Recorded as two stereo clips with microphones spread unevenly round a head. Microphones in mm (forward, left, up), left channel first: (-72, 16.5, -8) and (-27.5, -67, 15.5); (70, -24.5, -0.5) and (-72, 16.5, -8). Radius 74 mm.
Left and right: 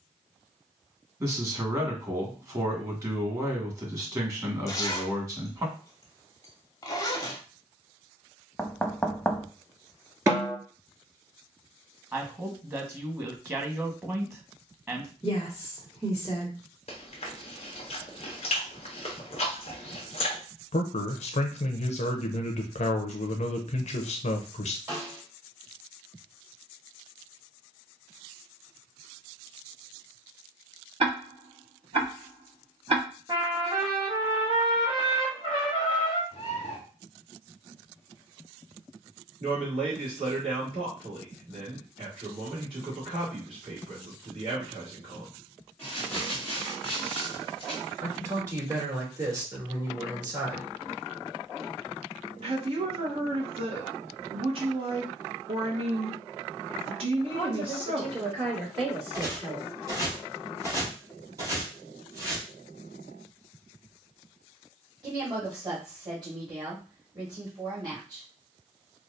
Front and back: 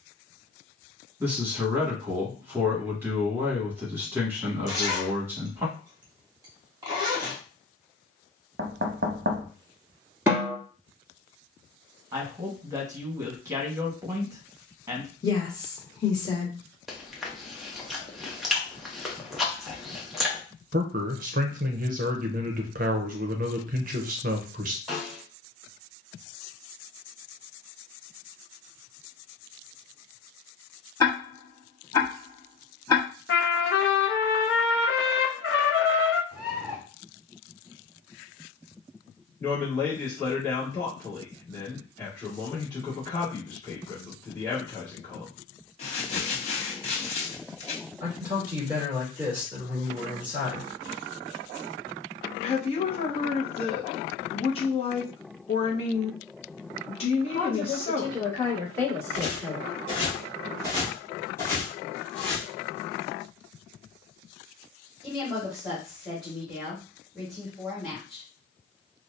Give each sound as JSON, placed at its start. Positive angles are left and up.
{"t": 1.2, "sound": "a man speaking", "azimuth_deg": -120, "distance_m": 1.8}
{"t": 4.7, "sound": "a zipper", "azimuth_deg": 150, "distance_m": 1.0}
{"t": 8.6, "sound": "knocking", "azimuth_deg": -160, "distance_m": 0.7}
{"t": 10.3, "sound": "a snare drum", "azimuth_deg": -120, "distance_m": 2.5}
{"t": 12.1, "sound": "a woman speaking", "azimuth_deg": -125, "distance_m": 1.4}
{"t": 15.2, "sound": "a woman speaking", "azimuth_deg": 50, "distance_m": 1.1}
{"t": 16.9, "sound": "chewing", "azimuth_deg": 75, "distance_m": 0.8}
{"t": 20.7, "sound": "a man speaking", "azimuth_deg": 125, "distance_m": 0.5}
{"t": 24.9, "sound": "a snare drum", "azimuth_deg": -105, "distance_m": 2.0}
{"t": 31.0, "sound": "ticking", "azimuth_deg": -85, "distance_m": 1.7}
{"t": 33.3, "sound": "a trumpet", "azimuth_deg": 10, "distance_m": 0.8}
{"t": 36.3, "sound": "a bird", "azimuth_deg": 85, "distance_m": 1.0}
{"t": 39.4, "sound": "a man speaking", "azimuth_deg": -90, "distance_m": 1.9}
{"t": 45.8, "sound": "crumpling", "azimuth_deg": 35, "distance_m": 1.1}
{"t": 48.0, "sound": "a man speaking", "azimuth_deg": -115, "distance_m": 2.5}
{"t": 52.4, "sound": "a woman speaking", "azimuth_deg": -70, "distance_m": 1.0}
{"t": 57.4, "sound": "a woman speaking", "azimuth_deg": -90, "distance_m": 2.0}
{"t": 59.1, "sound": "footsteps", "azimuth_deg": -35, "distance_m": 1.9}
{"t": 65.0, "sound": "a woman speaking", "azimuth_deg": -110, "distance_m": 1.6}